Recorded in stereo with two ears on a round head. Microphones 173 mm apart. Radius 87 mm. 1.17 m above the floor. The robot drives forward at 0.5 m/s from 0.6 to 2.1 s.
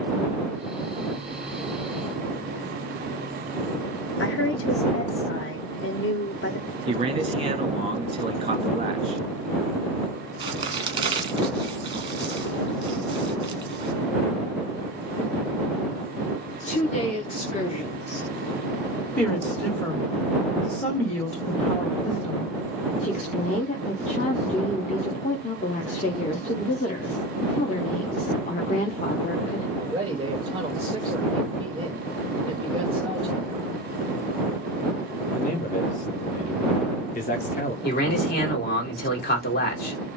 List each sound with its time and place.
4.2 s a woman speaking: 70° left (ahead or behind), 0.6 m
6.9 s a man speaking: 30° right (ahead or behind), 0.9 m
10.4 s a crack: 25° right (ahead or behind), 1.0 m
16.6 s a woman speaking: 40° left (ahead or behind), 1.0 m
19.2 s a woman speaking: 10° left (ahead or behind), 1.9 m
23.0 s a woman speaking: 40° left (ahead or behind), 0.7 m
29.8 s a man speaking: 25° right (ahead or behind), 1.9 m
35.3 s a man speaking: 45° left (ahead or behind), 0.7 m
37.8 s a man speaking: 55° left (ahead or behind), 1.5 m